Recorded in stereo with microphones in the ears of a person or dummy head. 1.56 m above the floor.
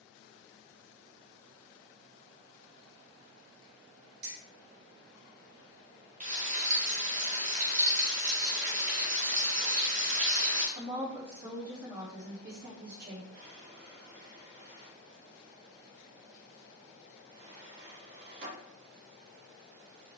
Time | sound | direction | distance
4.2 | keys jangling | 65° right (ahead or behind) | 1.8 m
6.2 | frying | 35° right (ahead or behind) | 0.7 m
10.8 | a woman speaking | 50° right (ahead or behind) | 1.3 m
13.3 | a drawer | 60° right (ahead or behind) | 1.5 m